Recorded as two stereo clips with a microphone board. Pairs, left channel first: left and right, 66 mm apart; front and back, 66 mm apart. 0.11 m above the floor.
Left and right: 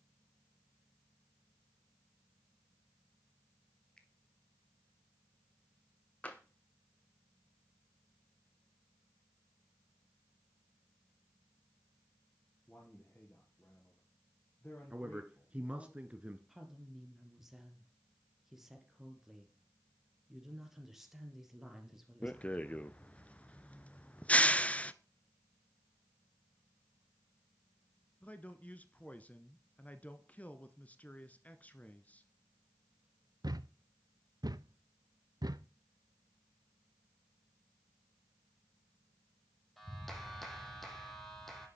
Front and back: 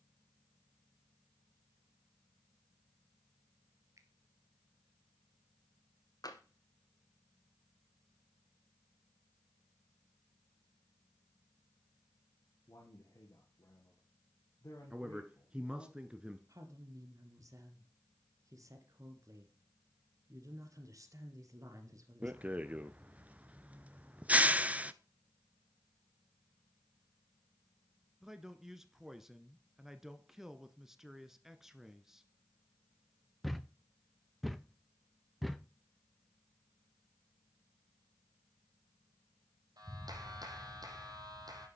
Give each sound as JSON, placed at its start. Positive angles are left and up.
{"t": 4.0, "sound": "a finger snap", "azimuth_deg": 165, "distance_m": 2.5}
{"t": 6.2, "sound": "tapping", "azimuth_deg": 20, "distance_m": 1.6}
{"t": 12.7, "sound": "a man speaking", "azimuth_deg": 30, "distance_m": 3.5}
{"t": 14.9, "sound": "a man speaking", "azimuth_deg": -130, "distance_m": 1.2}
{"t": 16.5, "sound": "a woman speaking", "azimuth_deg": -175, "distance_m": 2.5}
{"t": 22.2, "sound": "a rattle", "azimuth_deg": 135, "distance_m": 0.7}
{"t": 28.2, "sound": "a man speaking", "azimuth_deg": 105, "distance_m": 1.2}
{"t": 33.4, "sound": "a thud", "azimuth_deg": -90, "distance_m": 0.7}
{"t": 39.8, "sound": "a clap", "azimuth_deg": 175, "distance_m": 3.5}